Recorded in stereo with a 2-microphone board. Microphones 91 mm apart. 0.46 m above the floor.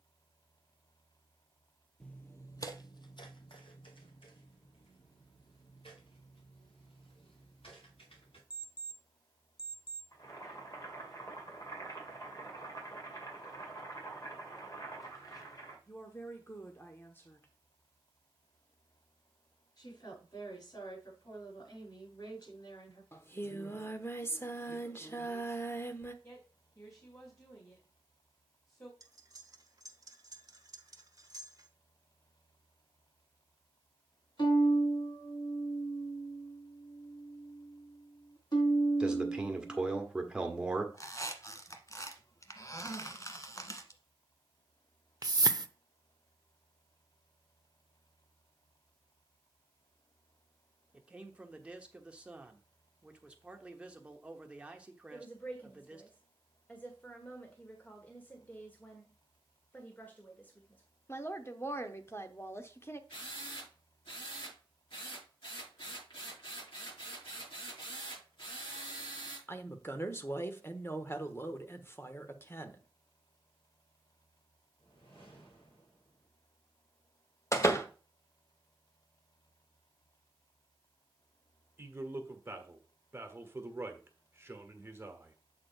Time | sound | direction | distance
2.0 | footsteps | 10° left (ahead or behind) | 0.7 m
8.5 | an alarm clock | 55° left (ahead or behind) | 0.9 m
10.1 | boiling | 40° left (ahead or behind) | 2 m
15.9 | a woman speaking | 25° left (ahead or behind) | 1.0 m
19.8 | a woman speaking | 55° left (ahead or behind) | 6.5 m
23.1 | singing | 25° left (ahead or behind) | 0.8 m
26.2 | a woman speaking | 35° left (ahead or behind) | 2 m
29.0 | cutlery clinking | 40° right (ahead or behind) | 1.0 m
34.4 | a violin | 55° left (ahead or behind) | 3 m
39.0 | a man speaking | 10° right (ahead or behind) | 1.4 m
40.9 | a squeak | 40° left (ahead or behind) | 1.1 m
45.2 | a whoosh | 45° right (ahead or behind) | 0.6 m
50.9 | a man speaking | 15° right (ahead or behind) | 1.0 m
55.1 | a woman speaking | 20° left (ahead or behind) | 1.5 m
61.1 | a woman speaking | 30° left (ahead or behind) | 0.8 m
63.1 | a drill | 65° left (ahead or behind) | 5.5 m
69.5 | a woman speaking | 25° left (ahead or behind) | 0.9 m
74.8 | a whoosh | 75° left (ahead or behind) | 6.5 m
77.5 | a door slam | 35° left (ahead or behind) | 1.0 m
81.8 | a man speaking | 25° right (ahead or behind) | 1.3 m